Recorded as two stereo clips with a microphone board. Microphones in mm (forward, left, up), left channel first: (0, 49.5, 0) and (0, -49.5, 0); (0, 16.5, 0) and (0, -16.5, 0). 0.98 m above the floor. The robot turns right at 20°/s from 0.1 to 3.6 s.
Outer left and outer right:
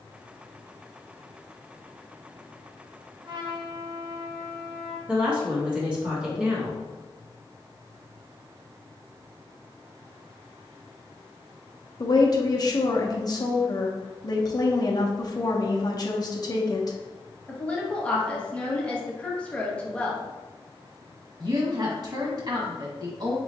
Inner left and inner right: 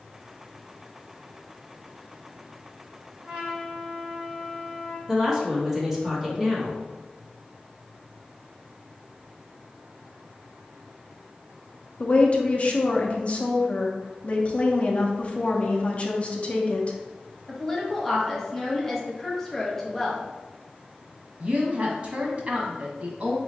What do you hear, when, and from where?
3.2 s a trumpet: 45° right (ahead or behind), 1.1 m; by 5.0 s 35° right (ahead or behind), 1.1 m
5.1 s a woman speaking: 10° right (ahead or behind), 1.5 m
12.0 s a woman speaking: 40° left (ahead or behind), 0.7 m
17.5 s a woman speaking: 10° left (ahead or behind), 1.1 m
21.4 s a woman speaking: 45° right (ahead or behind), 1.3 m